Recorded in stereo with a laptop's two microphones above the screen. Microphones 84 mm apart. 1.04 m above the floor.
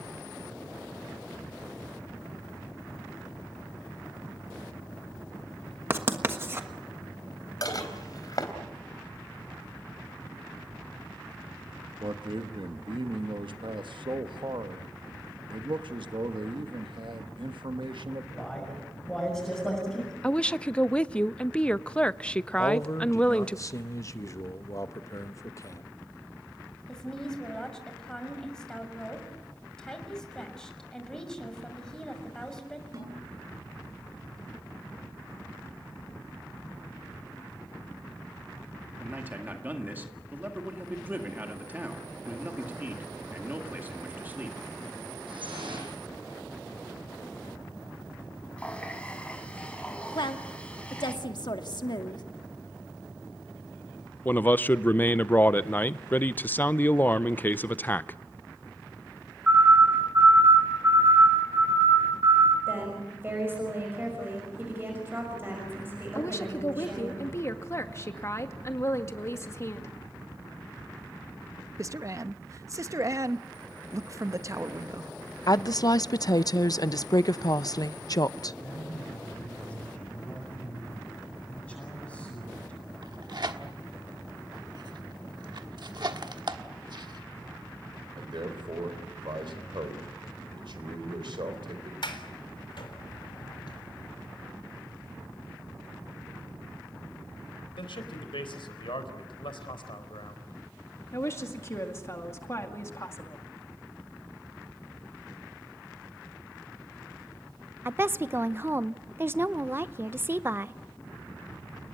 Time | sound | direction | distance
5.9 | writing | 30° right (ahead or behind) | 1.3 m
7.6 | dishes clattering | 50° left (ahead or behind) | 4 m
12.0 | a man speaking | 75° right (ahead or behind) | 1.2 m
18.3 | a man speaking | 10° left (ahead or behind) | 6 m
20.2 | a woman speaking | 15° left (ahead or behind) | 0.7 m
22.6 | a man speaking | 40° left (ahead or behind) | 0.7 m
26.9 | a woman speaking | 5° left (ahead or behind) | 6 m
32.9 | a snare drum | 50° right (ahead or behind) | 9.5 m
39.0 | a man speaking | 20° right (ahead or behind) | 2 m
45.3 | dripping | 85° right | 9 m
48.6 | a running tap | 15° left (ahead or behind) | 5 m
50.1 | a woman speaking | 65° left (ahead or behind) | 2 m
54.2 | a man speaking | 25° left (ahead or behind) | 0.5 m
59.5 | a siren | 20° right (ahead or behind) | 6.5 m
62.7 | a woman speaking | 25° right (ahead or behind) | 5.5 m
66.2 | a woman speaking | 35° left (ahead or behind) | 2 m
71.8 | a man speaking | 40° right (ahead or behind) | 0.9 m
75.5 | a woman speaking | 50° left (ahead or behind) | 0.7 m
78.6 | a man speaking | 15° left (ahead or behind) | 8 m
83.0 | tearing paper | 65° right (ahead or behind) | 1.4 m
88.2 | a man speaking | 75° right (ahead or behind) | 3.5 m
92.0 | a sliding door | 70° left (ahead or behind) | 3.5 m
97.8 | a man speaking | 85° left | 4 m
101.1 | a woman speaking | 35° left (ahead or behind) | 2 m
107.8 | a woman speaking | 30° right (ahead or behind) | 0.8 m